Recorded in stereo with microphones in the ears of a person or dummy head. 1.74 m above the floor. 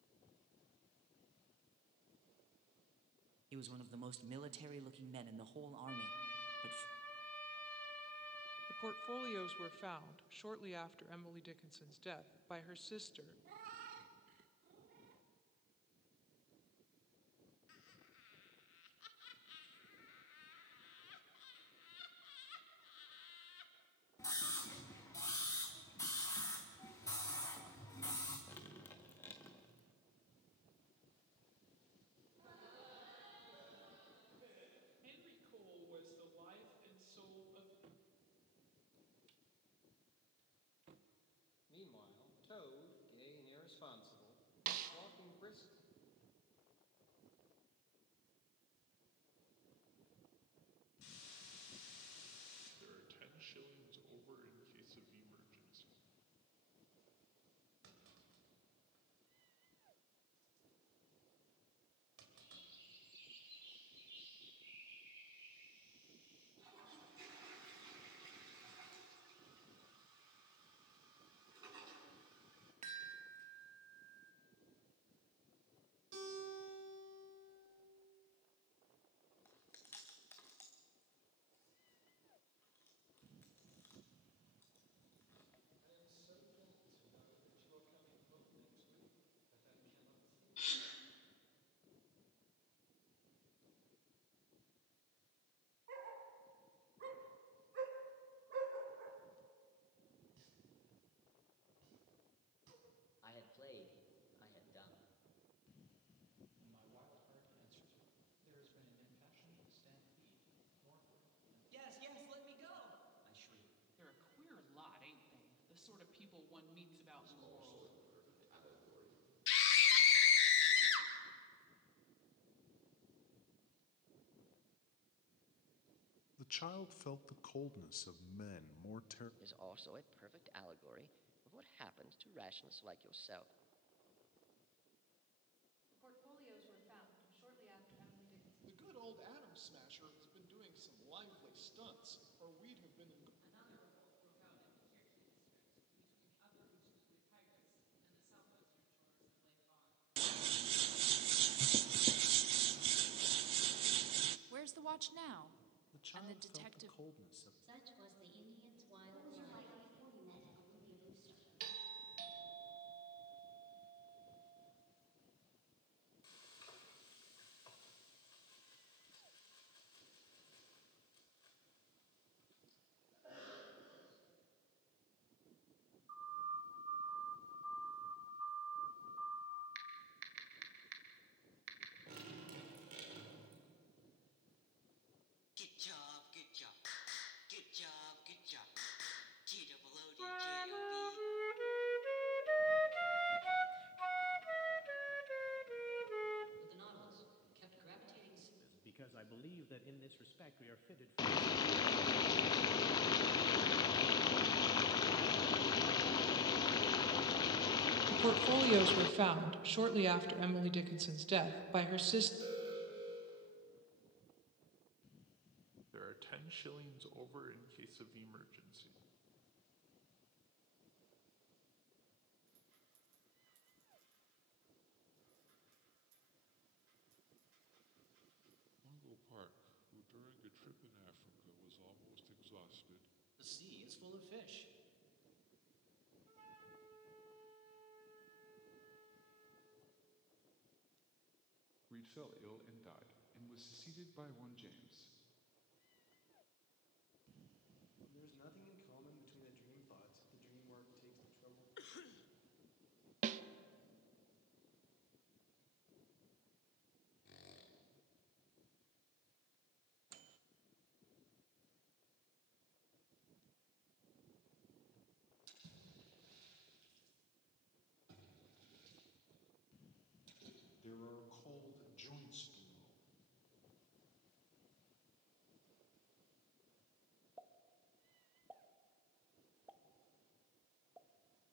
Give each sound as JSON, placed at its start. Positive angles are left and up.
{"t": 3.5, "sound": "a man speaking", "side_deg": -30, "distance_m": 0.8}
{"t": 5.9, "sound": "a trumpet", "side_deg": 10, "distance_m": 2.0}
{"t": 8.7, "sound": "a woman speaking", "side_deg": 5, "distance_m": 0.6}
{"t": 13.4, "sound": "a cat meowing", "side_deg": -40, "distance_m": 1.2}
{"t": 17.7, "sound": "laughter", "side_deg": 80, "distance_m": 2.5}
{"t": 24.2, "sound": "a scream", "side_deg": 15, "distance_m": 2.5}
{"t": 28.5, "sound": "dripping", "side_deg": 15, "distance_m": 1.6}
{"t": 32.3, "sound": "laughter", "side_deg": -30, "distance_m": 3.5}
{"t": 35.0, "sound": "a woman speaking", "side_deg": -45, "distance_m": 3.5}
{"t": 37.8, "sound": "a cupboard door", "side_deg": -30, "distance_m": 1.0}
{"t": 41.7, "sound": "a man speaking", "side_deg": 25, "distance_m": 2.0}
{"t": 44.7, "sound": "a snare drum", "side_deg": -45, "distance_m": 1.5}
{"t": 51.0, "sound": "a hiss", "side_deg": 75, "distance_m": 6.5}
{"t": 52.8, "sound": "a man speaking", "side_deg": -45, "distance_m": 2.5}
{"t": 57.8, "sound": "a clunk", "side_deg": -70, "distance_m": 3.5}
{"t": 62.4, "sound": "a bird", "side_deg": -25, "distance_m": 7.0}
{"t": 66.6, "sound": "a toilet flushing", "side_deg": -20, "distance_m": 5.5}
{"t": 72.8, "sound": "a chime", "side_deg": -40, "distance_m": 1.7}
{"t": 76.1, "sound": "a guitar", "side_deg": -65, "distance_m": 7.0}
{"t": 79.5, "sound": "chewing", "side_deg": 10, "distance_m": 1.9}
{"t": 85.8, "sound": "a man speaking", "side_deg": -50, "distance_m": 6.5}
{"t": 90.6, "sound": "a gasp", "side_deg": 40, "distance_m": 5.0}
{"t": 95.9, "sound": "a dog barking", "side_deg": -55, "distance_m": 3.5}
{"t": 100.4, "sound": "a pop", "side_deg": -65, "distance_m": 6.0}
{"t": 103.2, "sound": "a man speaking", "side_deg": 20, "distance_m": 2.5}
{"t": 106.6, "sound": "a man speaking", "side_deg": -35, "distance_m": 2.5}
{"t": 111.7, "sound": "a man speaking", "side_deg": -65, "distance_m": 4.5}
{"t": 114.0, "sound": "a woman speaking", "side_deg": -5, "distance_m": 3.0}
{"t": 117.2, "sound": "a man speaking", "side_deg": -40, "distance_m": 5.0}
{"t": 119.5, "sound": "a scream", "side_deg": 65, "distance_m": 2.0}
{"t": 126.4, "sound": "a man speaking", "side_deg": 45, "distance_m": 0.5}
{"t": 129.4, "sound": "a man speaking", "side_deg": -5, "distance_m": 0.5}
{"t": 135.9, "sound": "a woman speaking", "side_deg": -5, "distance_m": 4.5}
{"t": 138.7, "sound": "a woman speaking", "side_deg": -30, "distance_m": 2.5}
{"t": 143.4, "sound": "a woman speaking", "side_deg": -85, "distance_m": 4.0}
{"t": 150.2, "sound": "scissors", "side_deg": -30, "distance_m": 0.5}
{"t": 154.5, "sound": "a woman speaking", "side_deg": -65, "distance_m": 0.7}
{"t": 155.9, "sound": "a man speaking", "side_deg": 30, "distance_m": 1.0}
{"t": 157.6, "sound": "a woman speaking", "side_deg": -25, "distance_m": 4.5}
{"t": 159.1, "sound": "a woman speaking", "side_deg": -85, "distance_m": 4.5}
{"t": 161.6, "sound": "a doorbell", "side_deg": -45, "distance_m": 1.8}
{"t": 166.2, "sound": "frying", "side_deg": 25, "distance_m": 2.0}
{"t": 173.1, "sound": "a cough", "side_deg": -10, "distance_m": 9.0}
{"t": 176.1, "sound": "a siren", "side_deg": -35, "distance_m": 3.5}
{"t": 179.8, "sound": "typing on a keyboard", "side_deg": -65, "distance_m": 1.9}
{"t": 182.1, "sound": "dripping", "side_deg": -45, "distance_m": 5.0}
{"t": 185.6, "sound": "singing", "side_deg": 65, "distance_m": 1.0}
{"t": 190.2, "sound": "a flute", "side_deg": 0, "distance_m": 0.9}
{"t": 196.6, "sound": "a man speaking", "side_deg": -60, "distance_m": 6.0}
{"t": 198.6, "sound": "a man speaking", "side_deg": 15, "distance_m": 0.7}
{"t": 201.2, "sound": "boiling", "side_deg": 25, "distance_m": 0.6}
{"t": 208.1, "sound": "a woman speaking", "side_deg": -30, "distance_m": 1.7}
{"t": 212.4, "sound": "an alarm", "side_deg": -25, "distance_m": 4.0}
{"t": 215.9, "sound": "a man speaking", "side_deg": -20, "distance_m": 1.0}
{"t": 222.5, "sound": "a rattle", "side_deg": -85, "distance_m": 7.5}
{"t": 228.8, "sound": "a man speaking", "side_deg": -40, "distance_m": 1.1}
{"t": 233.4, "sound": "a man speaking", "side_deg": -70, "distance_m": 2.5}
{"t": 236.3, "sound": "a flute", "side_deg": -35, "distance_m": 3.5}
{"t": 241.9, "sound": "a man speaking", "side_deg": -5, "distance_m": 1.1}
{"t": 248.0, "sound": "a man speaking", "side_deg": 45, "distance_m": 1.9}
{"t": 251.8, "sound": "a cough", "side_deg": 65, "distance_m": 0.8}
{"t": 253.2, "sound": "a snare drum", "side_deg": -40, "distance_m": 0.7}
{"t": 257.2, "sound": "a squeak", "side_deg": 50, "distance_m": 1.8}
{"t": 260.1, "sound": "a microwave", "side_deg": -30, "distance_m": 0.6}
{"t": 265.5, "sound": "a splash", "side_deg": -80, "distance_m": 9.0}
{"t": 270.8, "sound": "a man speaking", "side_deg": 35, "distance_m": 2.0}
{"t": 277.4, "sound": "a pop", "side_deg": -10, "distance_m": 1.3}